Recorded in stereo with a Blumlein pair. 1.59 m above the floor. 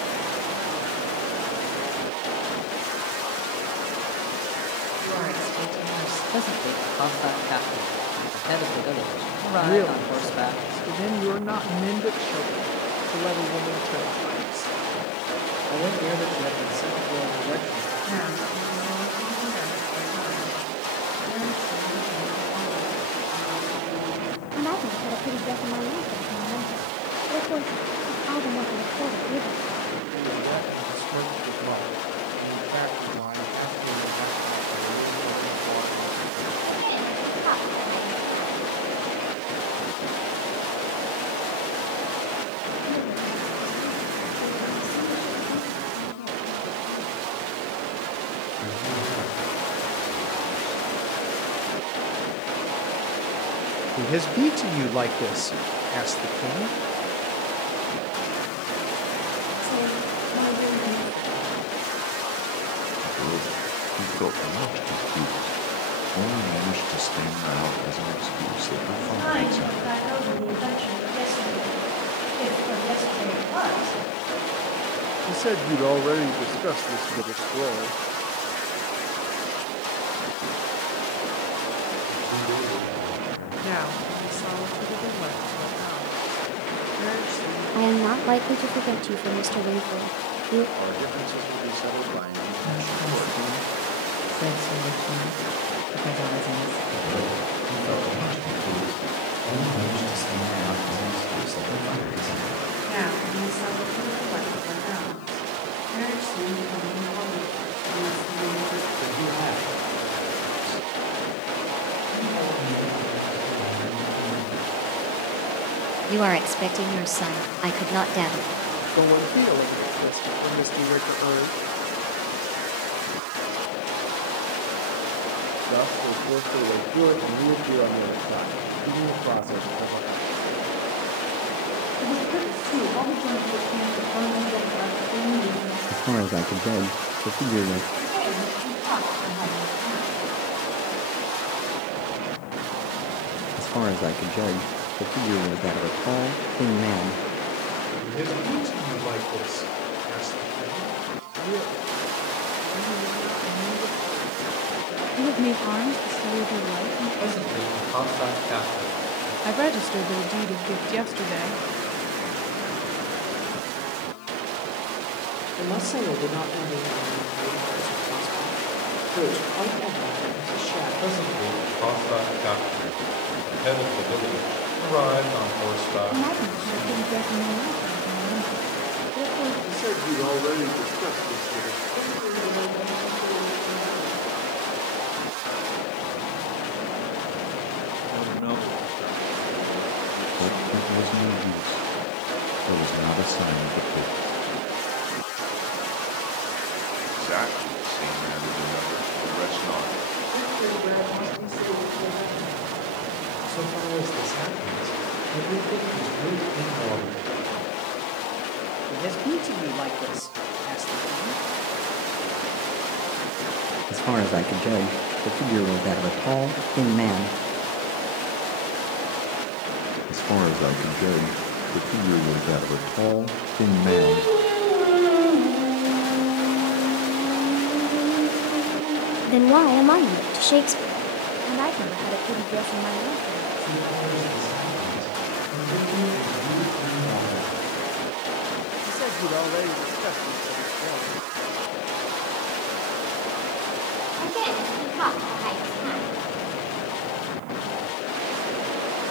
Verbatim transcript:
Pleasantly combat captain at the head of the village, ride really? on horseback. So then you are not men but children to let a woman tread pipes. I went near that she had been sent to go in directions. And I think I had a pretty guess in my life at the moment. But of course, it's all the more for the quarter, either. And the death of the stroke was wrong. And the character line after the back. Who has beaten you like this? Asked the king. Good. You've got much excuse. Only managed to stand now as an excuse that the father I took back over the adventure yesterday. If what yesterday it was. You said you'd already discussed this with a scroll. Now, we saw to the left of the house. I am not likely to forget you for Mister Winkler. You Our differences will be settled by an international court. Said Sir Richmond, because I was innocent. You felt a much concluded. Only managed to stand out as an excuse that the fundraising. Now, we saw to the left of the house. Marriage soon becoming important. Unless the neighbors that you have. You are expecting your son. I could not doubt it. Go on feeling this for Mister Wicker urged. Thus, they forced their way through it and reappear on the other side, beginning the process of overcoming. It was good to see all the joints of the camp of Burns and Denver. As far as I could judge, the figure that. As far as I could judge, the figure was that of a tall, thin man. Has it been to you like this? Asked the king. Really? You have made arms the story of your life? Presently, a combat captain. I registered their deed of gift yesterday. The Mussail did not know the name of the hospital. For it was quite evident that Missus Shack. Presently, a combat captain. The head of the village. Arrived on horseback. I couldn't get in my life. You said you'd already discussed this with us. Oh no. But it was no use. There was not a sign of the pit. Exactly the same man as another, the rest not. So far as this happens, everything is really in order. It has been to you like this, asked the king. As far as I could judge, the figure was that of a tall, thin man. As far as I could judge, the figure was that of a tall, thin man. Then why a monument to Shakespeare? And I've never had a pretty dress in my life. You said you'd already discussed this before. Again, he caught the heights.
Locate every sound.
5.0 s a woman speaking: 50° right, 6.5 m; by 6.2 s 40° right, 6 m
6.3 s a man speaking: 50° left, 1.8 m
9.6 s a woman speaking: 15° left, 1.1 m
15.7 s a man speaking: 15° right, 3.5 m
18.1 s a woman speaking: 15° left, 9 m
24.6 s a woman speaking: 10° left, 1.5 m
30.1 s a man speaking: 65° right, 1.7 m
36.7 s a woman speaking: 70° right, 3 m
42.9 s a woman speaking: 60° left, 3.5 m
48.6 s a man speaking: 5° left, 9.5 m
54.0 s a man speaking: straight ahead, 0.9 m
59.6 s a woman speaking: 65° left, 2.5 m
63.0 s a man speaking: 45° left, 1.7 m
69.0 s a woman speaking: straight ahead, 10 m
75.3 s a man speaking: 5° right, 0.9 m
82.1 s a man speaking: 70° right, 3.5 m
83.6 s a woman speaking: 45° left, 2 m
87.8 s a woman speaking: 45° right, 0.8 m
90.8 s a man speaking: 60° right, 2 m
92.6 s a woman speaking: 40° left, 2 m
96.9 s a man speaking: 30° left, 8.5 m
102.9 s a woman speaking: 5° left, 9.5 m
109.0 s a man speaking: 50° right, 4 m
112.1 s a man speaking: 55° left, 8 m
116.1 s a woman speaking: 15° right, 1.6 m
119.0 s a woman speaking: 70° left, 0.7 m
125.7 s a man speaking: 65° right, 1.0 m
132.0 s a woman speaking: 30° left, 3.5 m
135.9 s a man speaking: 5° right, 1.0 m
137.9 s a woman speaking: 45° right, 9.5 m
143.6 s a man speaking: 35° left, 0.9 m
148.0 s a man speaking: 5° left, 5.5 m
151.4 s a woman speaking: 40° right, 2.5 m
155.2 s a woman speaking: 25° left, 0.9 m
157.2 s a man speaking: 15° right, 7.5 m
159.4 s a woman speaking: 20° right, 1.5 m
165.6 s a woman speaking: 20° left, 4 m
171.0 s a man speaking: 30° left, 6.5 m
176.1 s a woman speaking: 25° right, 2.5 m
179.7 s a man speaking: 5° left, 4.5 m
181.9 s a woman speaking: 60° left, 6 m
188.1 s a man speaking: 60° left, 1.6 m
190.4 s a man speaking: 65° left, 0.8 m
197.0 s a man speaking: 40° right, 3 m
200.3 s a woman speaking: 65° right, 5.5 m
203.5 s a man speaking: 20° right, 6 m
208.9 s a man speaking: 10° left, 3 m
213.9 s a man speaking: 20° right, 1.6 m
220.1 s a man speaking: 55° left, 1.2 m
223.8 s singing: 25° right, 9.5 m
229.2 s a woman speaking: 55° left, 0.9 m
231.5 s a woman speaking: 35° right, 0.9 m
233.6 s a man speaking: 55° left, 9.5 m
238.8 s a man speaking: 50° left, 1.5 m
244.2 s a woman speaking: 20° right, 6.5 m